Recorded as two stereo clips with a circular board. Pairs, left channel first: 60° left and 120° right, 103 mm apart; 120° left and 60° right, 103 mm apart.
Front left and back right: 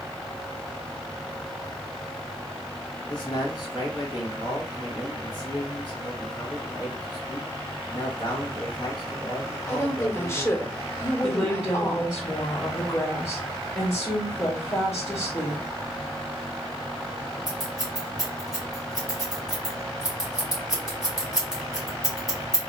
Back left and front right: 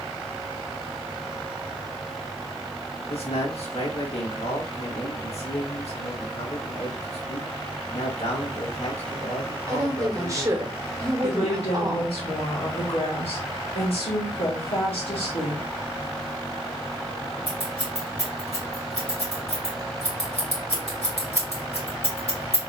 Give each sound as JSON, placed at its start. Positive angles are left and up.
{"t": 3.1, "sound": "a man speaking", "azimuth_deg": 105, "distance_m": 1.7}
{"t": 9.7, "sound": "a woman speaking", "azimuth_deg": -5, "distance_m": 1.3}
{"t": 11.2, "sound": "a woman speaking", "azimuth_deg": 130, "distance_m": 1.9}
{"t": 17.5, "sound": "scissors", "azimuth_deg": 115, "distance_m": 2.0}